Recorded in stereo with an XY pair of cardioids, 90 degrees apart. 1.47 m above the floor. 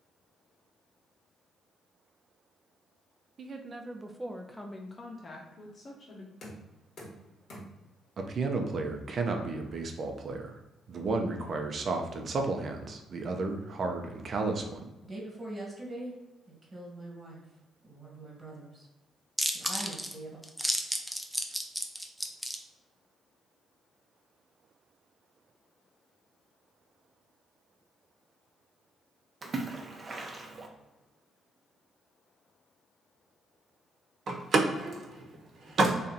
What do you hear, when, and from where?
3.4 s a woman speaking: 50° right, 0.7 m; by 6.3 s 50° left, 1.2 m
6.4 s knocking: 65° left, 1.5 m
8.2 s a man speaking: 50° right, 0.7 m
15.0 s a woman speaking: 30° right, 1.7 m
19.4 s chewing: 5° right, 0.5 m
29.4 s a splash: 35° right, 0.8 m
34.3 s a door slam: 60° right, 1.0 m